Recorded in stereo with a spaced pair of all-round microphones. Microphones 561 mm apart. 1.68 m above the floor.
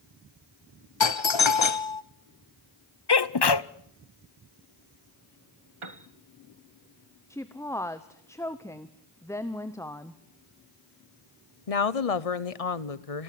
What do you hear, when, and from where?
1.0 s a doorbell: 55° left (ahead or behind), 0.9 m
3.1 s a sneeze: 45° left (ahead or behind), 0.8 m
5.8 s a piano: 60° right (ahead or behind), 1.1 m
7.3 s a woman speaking: 5° left (ahead or behind), 0.9 m
11.7 s a woman speaking: 90° left, 1.0 m